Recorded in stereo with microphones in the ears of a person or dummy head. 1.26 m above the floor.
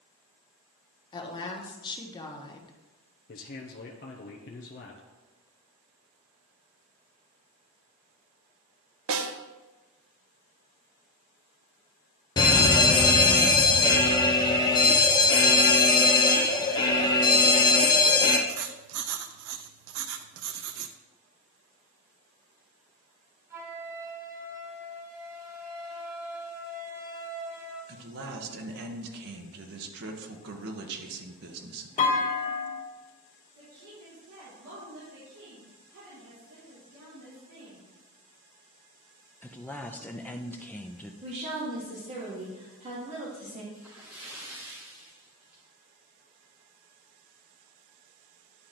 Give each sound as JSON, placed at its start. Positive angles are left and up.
{"t": 1.1, "sound": "a woman speaking", "side_deg": 25, "distance_m": 1.1}
{"t": 3.3, "sound": "a man speaking", "side_deg": 45, "distance_m": 0.7}
{"t": 9.1, "sound": "a snare drum", "side_deg": -75, "distance_m": 1.0}
{"t": 12.4, "sound": "a fire alarm", "side_deg": 20, "distance_m": 0.8}
{"t": 18.5, "sound": "writing", "side_deg": -65, "distance_m": 0.5}
{"t": 23.5, "sound": "a flute", "side_deg": -5, "distance_m": 0.6}
{"t": 27.9, "sound": "a man speaking", "side_deg": -60, "distance_m": 1.1}
{"t": 32.0, "sound": "a clunk", "side_deg": 40, "distance_m": 1.2}
{"t": 33.6, "sound": "a woman speaking", "side_deg": -85, "distance_m": 3.5}
{"t": 39.4, "sound": "a man speaking", "side_deg": 10, "distance_m": 0.5}
{"t": 41.2, "sound": "a woman speaking", "side_deg": -35, "distance_m": 1.2}
{"t": 43.7, "sound": "a splash", "side_deg": -15, "distance_m": 1.9}